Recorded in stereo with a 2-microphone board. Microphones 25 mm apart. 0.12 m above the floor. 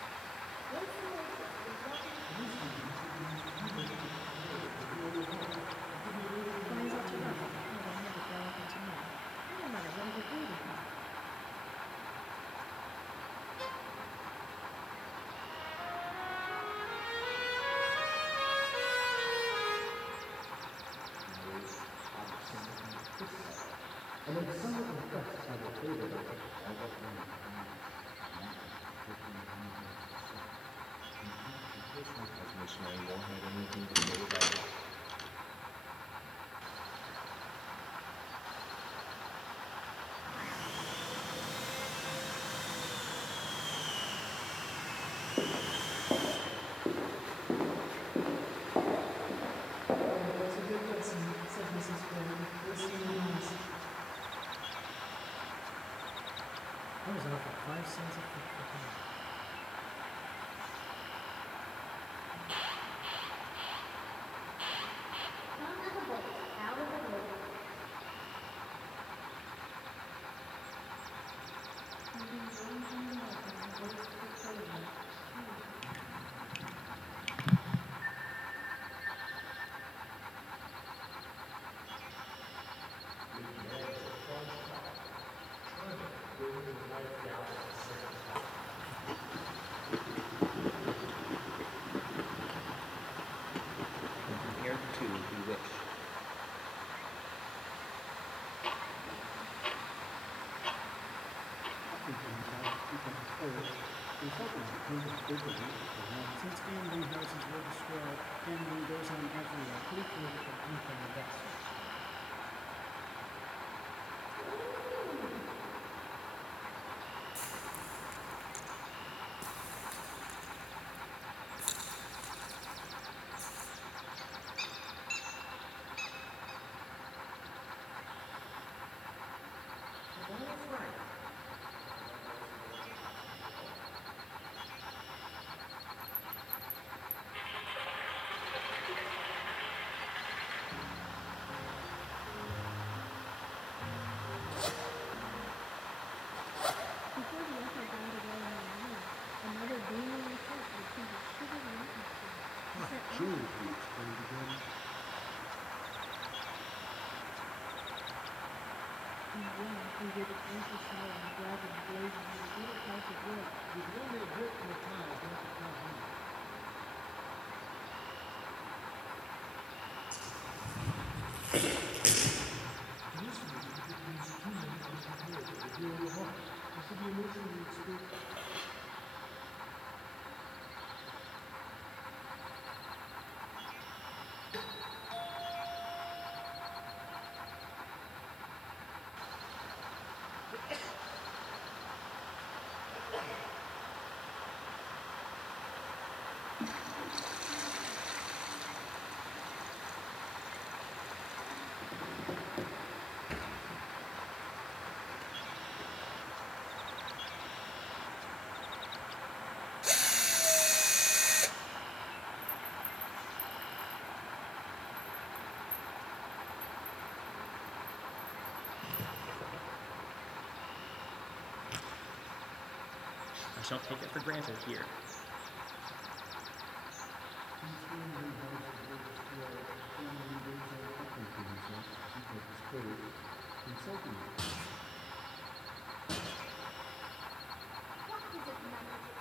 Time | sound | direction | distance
0.7 | a woman speaking | 45° right (ahead or behind) | 4.5 m
2.3 | a man speaking | 60° right (ahead or behind) | 9.5 m
6.7 | a woman speaking | 20° right (ahead or behind) | 1.9 m
13.6 | a violin | 25° left (ahead or behind) | 0.7 m
15.5 | a trumpet | 65° right (ahead or behind) | 5 m
21.3 | a man speaking | 50° right (ahead or behind) | 4.5 m
26.6 | a man speaking | 60° right (ahead or behind) | 6.5 m
32.4 | a man speaking | 10° right (ahead or behind) | 3.5 m
33.7 | a door slam | 20° left (ahead or behind) | 1.0 m
40.2 | sawing | 10° right (ahead or behind) | 7 m
45.4 | footsteps | 35° right (ahead or behind) | 2.5 m
50.1 | a woman speaking | 20° right (ahead or behind) | 9 m
57.0 | a man speaking | 5° right (ahead or behind) | 1.9 m
62.3 | an alarm | 60° right (ahead or behind) | 2 m
65.4 | a woman speaking | 30° right (ahead or behind) | 8 m
72.1 | a woman speaking | 30° right (ahead or behind) | 5.5 m
75.8 | dripping | 30° left (ahead or behind) | 0.5 m
78.0 | an alarm | 20° left (ahead or behind) | 4 m
83.3 | a man speaking | 40° right (ahead or behind) | 10 m
88.3 | chewing | 15° left (ahead or behind) | 3 m
94.3 | a man speaking | 25° left (ahead or behind) | 2.5 m
98.6 | ticking | 35° left (ahead or behind) | 1.0 m
101.9 | a man speaking | 55° left (ahead or behind) | 4 m
106.4 | a man speaking | 5° right (ahead or behind) | 1.7 m
109.9 | a man speaking | 55° left (ahead or behind) | 2.5 m
114.4 | a cat meowing | 85° right | 9 m
117.3 | frying | 15° right (ahead or behind) | 4 m
124.2 | a bird | 15° left (ahead or behind) | 2.5 m
130.2 | a man speaking | 80° right | 6.5 m
136.0 | a rattle | centre (ahead or behind) | 1.1 m
137.3 | typing on a keyboard | 25° right (ahead or behind) | 5.5 m
140.7 | a piano | 35° right (ahead or behind) | 0.6 m
144.5 | a zipper | 30° left (ahead or behind) | 2.5 m
147.2 | a woman speaking | 35° right (ahead or behind) | 1.3 m
152.7 | a man speaking | 20° left (ahead or behind) | 1.4 m
159.3 | a woman speaking | 55° left (ahead or behind) | 1.7 m
163.7 | a man speaking | 25° right (ahead or behind) | 2 m
170.1 | tearing paper | 70° right (ahead or behind) | 8.5 m
173.1 | a man speaking | 10° left (ahead or behind) | 4.5 m
178.1 | dishes clattering | 50° right (ahead or behind) | 2.5 m
184.5 | a doorbell | 40° left (ahead or behind) | 2.5 m
190.5 | a sneeze | 15° right (ahead or behind) | 2.5 m
192.9 | a sneeze | 15° left (ahead or behind) | 3.5 m
196.6 | a toilet flushing | 45° right (ahead or behind) | 1.1 m
201.8 | tapping | 65° right (ahead or behind) | 3 m
203.3 | a sliding door | 5° right (ahead or behind) | 2.5 m
209.8 | a drill | 20° right (ahead or behind) | 0.7 m
212.4 | a rattle | 70° left (ahead or behind) | 3.5 m
218.8 | writing | 50° right (ahead or behind) | 2.5 m
223.6 | a man speaking | 5° right (ahead or behind) | 1.2 m
227.6 | a man speaking | 60° right (ahead or behind) | 3.5 m
231.0 | a man speaking | centre (ahead or behind) | 3.5 m
234.4 | a rattle | 30° left (ahead or behind) | 3 m
238.1 | a woman speaking | 40° right (ahead or behind) | 5.5 m